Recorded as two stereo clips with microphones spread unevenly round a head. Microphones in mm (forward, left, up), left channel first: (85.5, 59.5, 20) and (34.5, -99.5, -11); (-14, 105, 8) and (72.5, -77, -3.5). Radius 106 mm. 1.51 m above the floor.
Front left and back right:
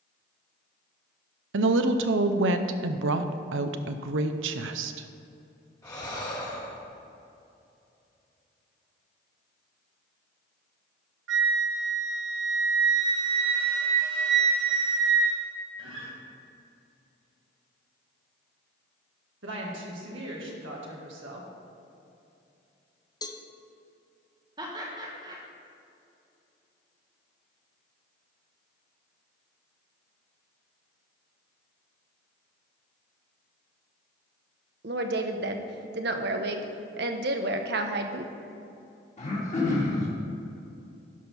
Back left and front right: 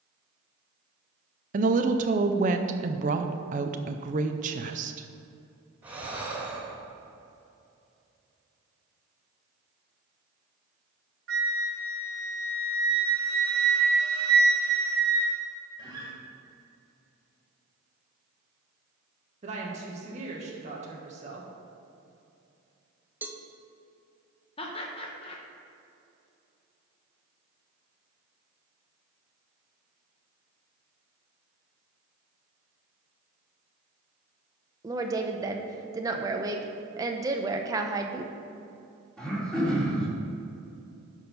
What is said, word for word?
And the little toad went and brought out a great chest. Then I am too severe, she thought to herself. Lord David, then, did not wear a wig, and did wear cowhide boots.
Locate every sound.
1.5 s a woman speaking: 120° right, 0.5 m
5.8 s breathing: 20° left, 2 m
11.3 s a flute: 110° right, 0.9 m
15.8 s a guitar: 135° right, 1.4 m
19.4 s a woman speaking: 125° right, 1.3 m
23.2 s a cowbell: 15° left, 0.8 m
24.6 s laughter: straight behind, 0.9 m
34.8 s a woman speaking: 140° right, 0.7 m
39.2 s throat clearing: 30° left, 2.5 m